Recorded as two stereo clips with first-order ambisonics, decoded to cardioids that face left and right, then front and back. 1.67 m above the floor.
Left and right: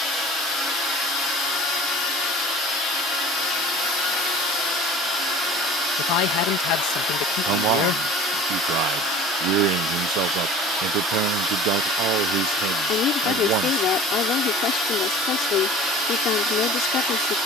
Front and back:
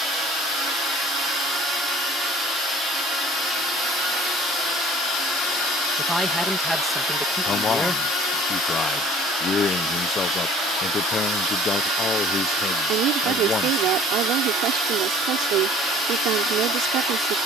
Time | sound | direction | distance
6.0 | a man speaking | 90° left | ?
7.4 | a man speaking | 65° right | ?
12.9 | a woman speaking | 140° left | ?